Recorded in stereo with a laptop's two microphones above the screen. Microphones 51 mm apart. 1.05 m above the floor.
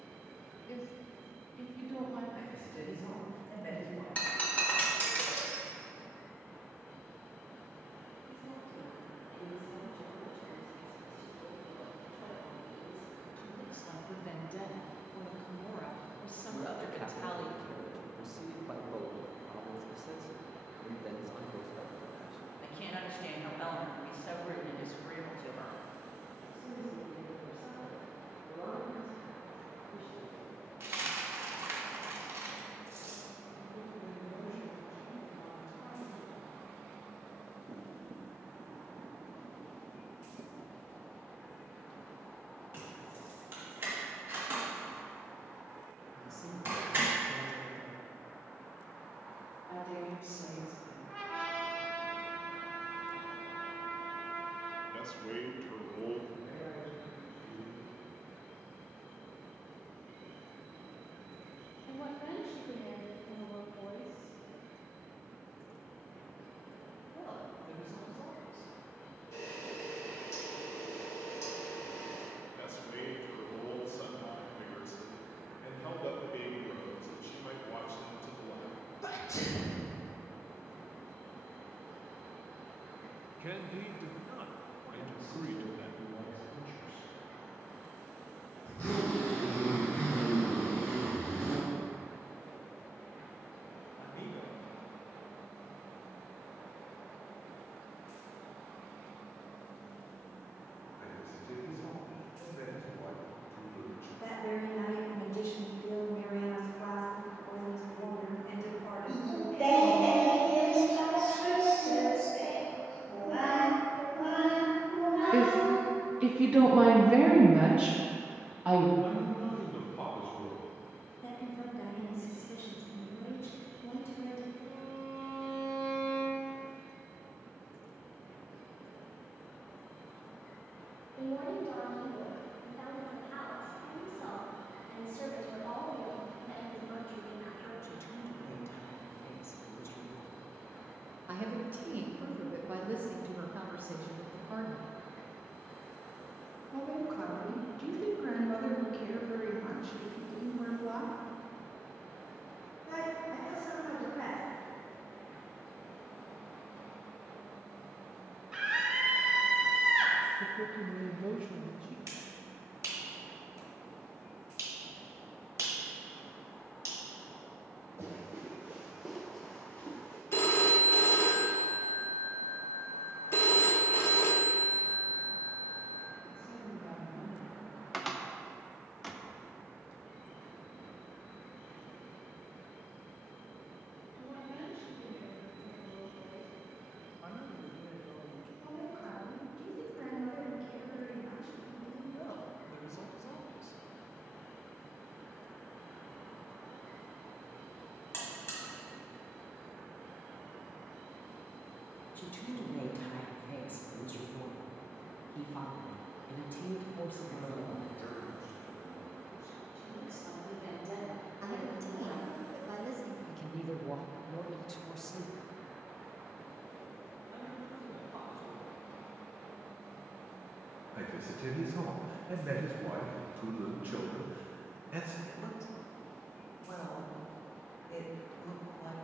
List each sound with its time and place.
0.7 s a woman speaking: 65° left (ahead or behind), 0.7 m; by 2.2 s centre (ahead or behind), 1.4 m
2.3 s a man speaking: 40° left (ahead or behind), 1.6 m
4.2 s breaking glass: 30° left (ahead or behind), 1.6 m
8.3 s a woman speaking: 40° left (ahead or behind), 1.9 m
13.4 s a woman speaking: 30° left (ahead or behind), 0.7 m
16.5 s a man speaking: 10° right (ahead or behind), 0.6 m
22.6 s a woman speaking: 30° left (ahead or behind), 0.8 m
26.4 s a woman speaking: 25° right (ahead or behind), 0.9 m
30.8 s a dropped coin: 55° right (ahead or behind), 0.9 m
33.5 s a woman speaking: 70° left (ahead or behind), 2.5 m
37.7 s tapping: 75° right (ahead or behind), 0.7 m
42.7 s keys jangling: 40° right (ahead or behind), 1.2 m
46.1 s a man speaking: 5° left (ahead or behind), 1.4 m
49.7 s a woman speaking: 60° left (ahead or behind), 2 m
51.1 s a trumpet: 20° left (ahead or behind), 1.7 m
54.9 s a man speaking: 15° left (ahead or behind), 0.8 m
56.4 s a man speaking: 35° left (ahead or behind), 2 m
61.9 s a woman speaking: 60° left (ahead or behind), 0.5 m
67.1 s a woman speaking: 40° left (ahead or behind), 1.4 m
69.3 s a camera shutter: 80° left, 2 m
72.6 s a man speaking: 55° left (ahead or behind), 1.0 m
79.0 s a sneeze: 75° left (ahead or behind), 0.8 m
83.4 s a man speaking: 35° right (ahead or behind), 0.5 m
84.9 s a man speaking: 35° left (ahead or behind), 2 m
88.6 s a zipper: 35° left (ahead or behind), 2.0 m
94.0 s a man speaking: 55° left (ahead or behind), 0.7 m
101.0 s a man speaking: 55° left (ahead or behind), 1.3 m
104.2 s a woman speaking: 80° left, 2 m
109.1 s singing: 20° left (ahead or behind), 1.3 m
115.3 s a woman speaking: 25° right (ahead or behind), 0.8 m
119.0 s a man speaking: 25° left (ahead or behind), 1.1 m
121.2 s a woman speaking: 55° left (ahead or behind), 0.8 m
124.6 s a violin: 10° left (ahead or behind), 2 m
131.2 s a woman speaking: 30° left (ahead or behind), 2.0 m
137.8 s a woman speaking: 55° left (ahead or behind), 0.6 m
141.3 s a woman speaking: 35° right (ahead or behind), 0.7 m
146.7 s a woman speaking: centre (ahead or behind), 1.5 m
152.9 s a woman speaking: 40° left (ahead or behind), 1.4 m
158.5 s a scream: 15° right (ahead or behind), 1.6 m
160.4 s a woman speaking: 20° right (ahead or behind), 0.6 m
162.1 s a finger snap: 65° right (ahead or behind), 1.2 m
168.0 s running footsteps: 50° right (ahead or behind), 2.0 m; by 170.2 s 45° left (ahead or behind), 1.6 m
170.3 s a phone ringing: 50° left (ahead or behind), 0.7 m
176.2 s a woman speaking: 45° left (ahead or behind), 2 m
177.9 s a cupboard door: centre (ahead or behind), 0.6 m
184.1 s a woman speaking: 50° right (ahead or behind), 2.0 m
187.2 s a man speaking: centre (ahead or behind), 1.0 m
188.6 s a woman speaking: 15° right (ahead or behind), 1.6 m
192.1 s a woman speaking: 70° left (ahead or behind), 0.8 m
198.1 s a buzzer: 55° left (ahead or behind), 1.5 m
202.2 s a woman speaking: 35° left (ahead or behind), 0.8 m
207.3 s a man speaking: 85° left, 1.7 m
209.8 s a woman speaking: 45° right (ahead or behind), 2 m
211.4 s a woman speaking: 60° right (ahead or behind), 0.8 m
213.3 s a man speaking: 10° left (ahead or behind), 0.5 m
217.3 s a man speaking: 80° right, 1.0 m
220.9 s a man speaking: 35° right (ahead or behind), 0.6 m
225.2 s a woman speaking: 75° left (ahead or behind), 1.1 m